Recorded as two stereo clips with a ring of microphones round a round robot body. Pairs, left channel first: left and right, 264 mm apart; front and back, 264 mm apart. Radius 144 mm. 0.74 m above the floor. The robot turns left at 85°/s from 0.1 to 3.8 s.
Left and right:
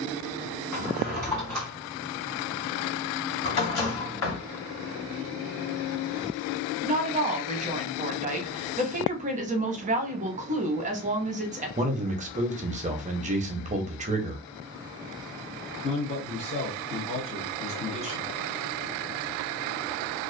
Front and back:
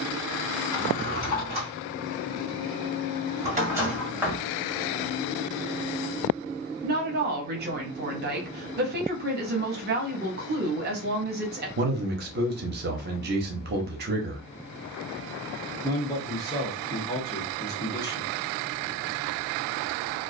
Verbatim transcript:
Not at all, rejoined Thorndike. The fingerprint is a most valuable clue as long as it's... One of them exposed himself and Jason pulled the trigger. None but himself can alter his condition.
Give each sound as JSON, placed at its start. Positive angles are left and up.
{"t": 0.7, "sound": "a drawer", "azimuth_deg": 0, "distance_m": 1.3}
{"t": 6.8, "sound": "a woman speaking", "azimuth_deg": -140, "distance_m": 0.8}
{"t": 11.8, "sound": "a man speaking", "azimuth_deg": -145, "distance_m": 0.7}
{"t": 15.8, "sound": "a man speaking", "azimuth_deg": 60, "distance_m": 0.7}